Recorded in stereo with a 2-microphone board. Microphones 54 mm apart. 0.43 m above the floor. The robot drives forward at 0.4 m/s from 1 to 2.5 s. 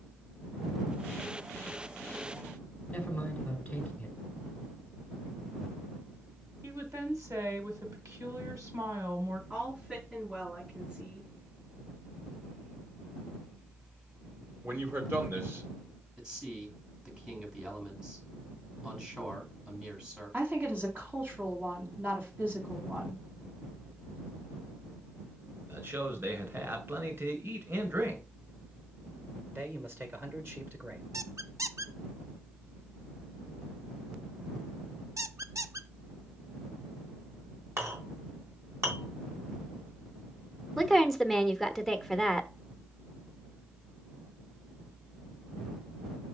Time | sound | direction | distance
2.9 | a man speaking | 20° left (ahead or behind) | 1.6 m
6.6 | a woman speaking | 70° right (ahead or behind) | 2.5 m
9.5 | a woman speaking | 15° right (ahead or behind) | 4.5 m
14.6 | a man speaking | 50° right (ahead or behind) | 1.8 m
16.2 | a man speaking | 15° right (ahead or behind) | 3 m
20.3 | a woman speaking | 35° right (ahead or behind) | 3 m
25.7 | a man speaking | 50° right (ahead or behind) | 2.5 m
29.5 | a man speaking | 45° right (ahead or behind) | 1.8 m
31.1 | a squeak | 85° right | 0.6 m
37.8 | a clink | 60° right (ahead or behind) | 3 m
40.8 | a woman speaking | centre (ahead or behind) | 0.8 m